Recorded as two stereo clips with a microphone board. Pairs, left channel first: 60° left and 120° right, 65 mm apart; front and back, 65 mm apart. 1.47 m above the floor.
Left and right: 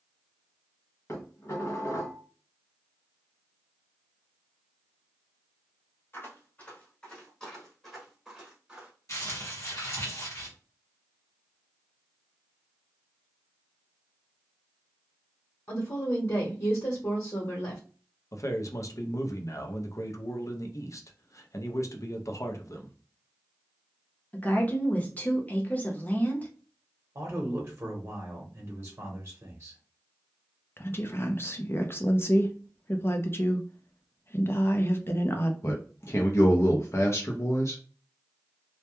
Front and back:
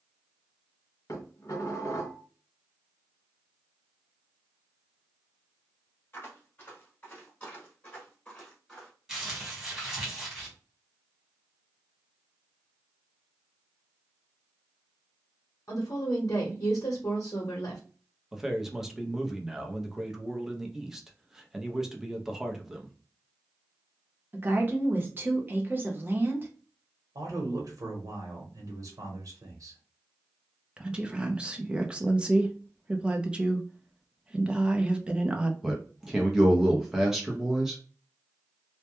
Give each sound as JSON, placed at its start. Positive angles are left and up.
{"t": 1.1, "sound": "dishes clattering", "azimuth_deg": 25, "distance_m": 1.4}
{"t": 6.1, "sound": "footsteps", "azimuth_deg": 30, "distance_m": 1.7}
{"t": 9.1, "sound": "crumpling", "azimuth_deg": 95, "distance_m": 1.3}
{"t": 15.7, "sound": "a woman speaking", "azimuth_deg": 30, "distance_m": 1.0}
{"t": 18.3, "sound": "a man speaking", "azimuth_deg": 95, "distance_m": 0.5}
{"t": 24.3, "sound": "a woman speaking", "azimuth_deg": 120, "distance_m": 0.8}
{"t": 27.1, "sound": "a man speaking", "azimuth_deg": -175, "distance_m": 0.9}
{"t": 30.8, "sound": "a woman speaking", "azimuth_deg": 105, "distance_m": 0.5}
{"t": 35.6, "sound": "a man speaking", "azimuth_deg": 95, "distance_m": 0.6}